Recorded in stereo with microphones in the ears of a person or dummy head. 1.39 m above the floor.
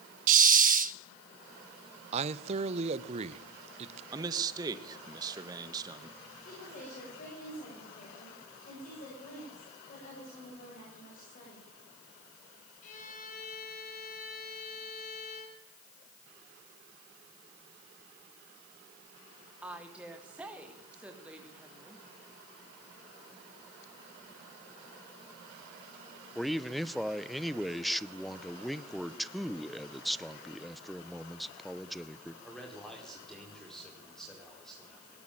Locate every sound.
0.3 s a hiss: 50° right (ahead or behind), 0.7 m
2.1 s a man speaking: 35° right (ahead or behind), 1.2 m
4.1 s a man speaking: 25° right (ahead or behind), 1.9 m
6.5 s a woman speaking: 40° left (ahead or behind), 8.5 m
12.8 s a violin: 50° left (ahead or behind), 6 m
19.6 s a woman speaking: 5° right (ahead or behind), 3 m
26.4 s a man speaking: centre (ahead or behind), 0.9 m
32.4 s a man speaking: 5° left (ahead or behind), 5 m